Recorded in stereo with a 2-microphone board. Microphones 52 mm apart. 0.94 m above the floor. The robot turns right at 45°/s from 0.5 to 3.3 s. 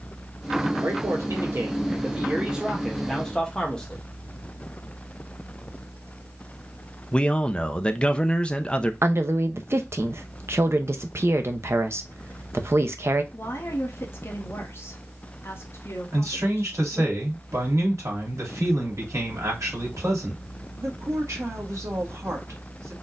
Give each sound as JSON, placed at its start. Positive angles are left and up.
{"t": 0.8, "sound": "a man speaking", "azimuth_deg": -95, "distance_m": 1.4}
{"t": 7.1, "sound": "a man speaking", "side_deg": 20, "distance_m": 0.6}
{"t": 9.0, "sound": "a woman speaking", "side_deg": -50, "distance_m": 0.7}
{"t": 13.3, "sound": "a woman speaking", "side_deg": 55, "distance_m": 1.5}
{"t": 16.1, "sound": "a man speaking", "side_deg": -70, "distance_m": 2.5}
{"t": 20.8, "sound": "a woman speaking", "side_deg": -65, "distance_m": 1.8}